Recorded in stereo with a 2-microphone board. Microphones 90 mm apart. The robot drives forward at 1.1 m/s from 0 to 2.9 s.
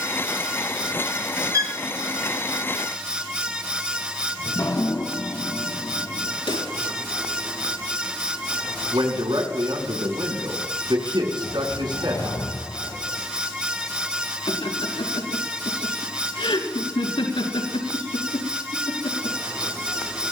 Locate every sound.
1.5 s a violin: 35° right (ahead or behind), 1.4 m; by 1.8 s 45° right (ahead or behind), 1.2 m
4.4 s dripping: 30° left (ahead or behind), 2.5 m
6.5 s a pop: 70° left (ahead or behind), 6.5 m
8.9 s a man speaking: 60° right (ahead or behind), 5.5 m
11.4 s a whoosh: 40° left (ahead or behind), 2.5 m
14.5 s laughter: 75° left (ahead or behind), 6.5 m